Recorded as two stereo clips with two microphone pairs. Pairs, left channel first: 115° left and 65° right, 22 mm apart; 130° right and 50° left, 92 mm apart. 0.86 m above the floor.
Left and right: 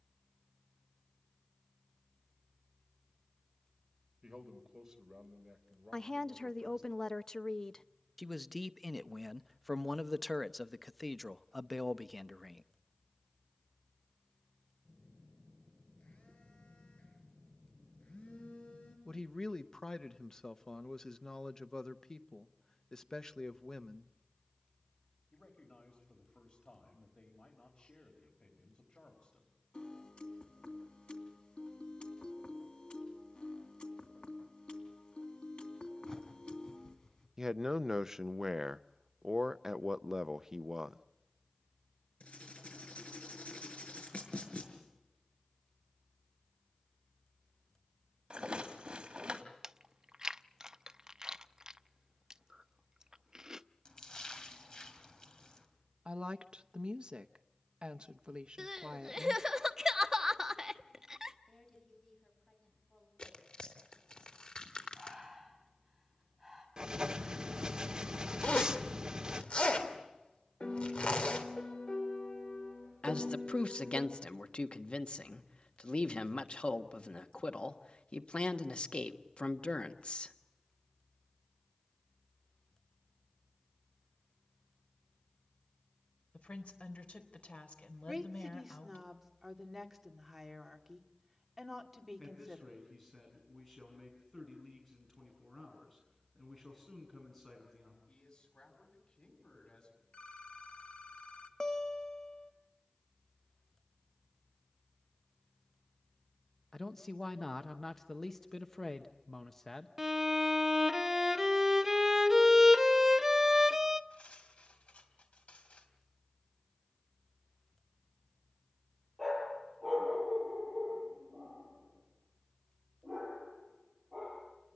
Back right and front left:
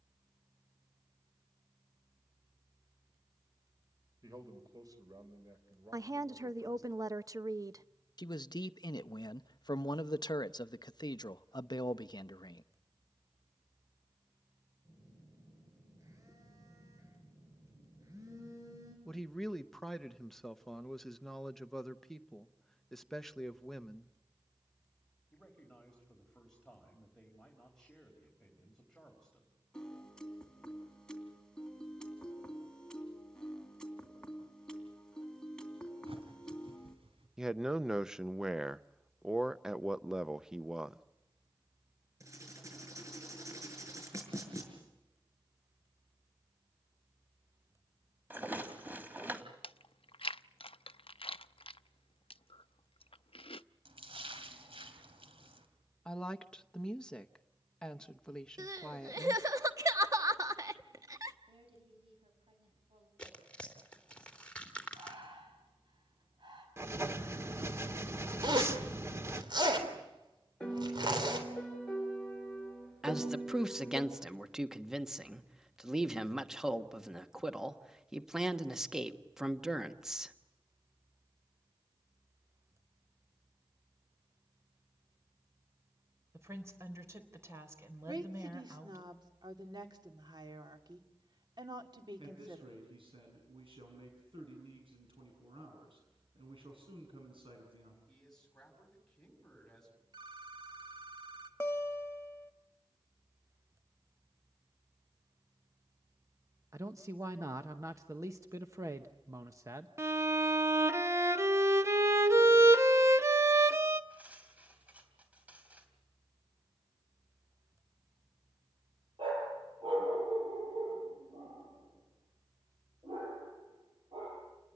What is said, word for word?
He held them closer around the neck and I handed her the open letter to read. She was deep in it when, from one of the turrets of the cathedral, a bell began to ring. What he really prided himself on was his knowledge of other people, especially of women. He recognized for the first time that they might not share the opinions of Charleston. He had no notion where or at what level he was. I liked the music, answered Felicia quietly. Oh, God! Where did he leave her pregnant clothes? As the proofs against him were too convincing to leave him much hope of an acquittal, he planned an escape from durance. The prince undertook the task and led Great the mayor city out. Snobs are the next in the hierarchy and ought to be At considered. At this rate, he said, we shall make thirty leagues in twenty-four hours, and we shall soon come in sight of the island. He is Scrapper the Kingbird, as... I don't see why not. I'm not the least bit afraid, Mona said.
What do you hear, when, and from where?
4.2 s a man speaking: 5° left, 4 m
5.9 s a woman speaking: 60° left, 0.6 m
8.2 s a man speaking: 155° right, 0.6 m
14.8 s a phone buzzing: 105° left, 6 m
19.1 s a man speaking: 145° left, 0.9 m
25.3 s a man speaking: 145° left, 4 m
29.7 s a piano: 150° left, 3 m
36.1 s a bird: 55° left, 3.5 m
37.4 s a man speaking: 25° right, 0.5 m
42.2 s writing: 105° left, 6.5 m
48.3 s a rattle: 20° right, 3 m
49.6 s chewing: 125° right, 0.5 m
53.9 s a splash: 55° left, 3 m
56.0 s a woman speaking: 50° right, 0.8 m
58.6 s crying: straight ahead, 1.3 m
61.5 s a woman speaking: 45° left, 7.5 m
63.2 s tearing paper: 155° left, 3 m
65.0 s breathing: 20° left, 6 m
66.8 s writing: 10° right, 1.5 m
68.4 s a zipper: 85° left, 3.5 m
70.6 s a piano: 150° left, 4.5 m
73.0 s a man speaking: 135° left, 1.4 m
86.3 s a woman speaking: 110° left, 4 m
88.1 s a woman speaking: 15° left, 2.5 m
92.2 s a man speaking: 35° left, 7.5 m
98.1 s a man speaking: 145° left, 6 m
100.1 s a phone ringing: 85° left, 2 m
101.6 s a guitar: 170° left, 1.2 m
106.7 s a man speaking: 50° left, 1.1 m
110.0 s a violin: 5° left, 0.9 m
114.1 s cutlery clinking: 125° left, 3.5 m
119.2 s a dog barking: 30° left, 8 m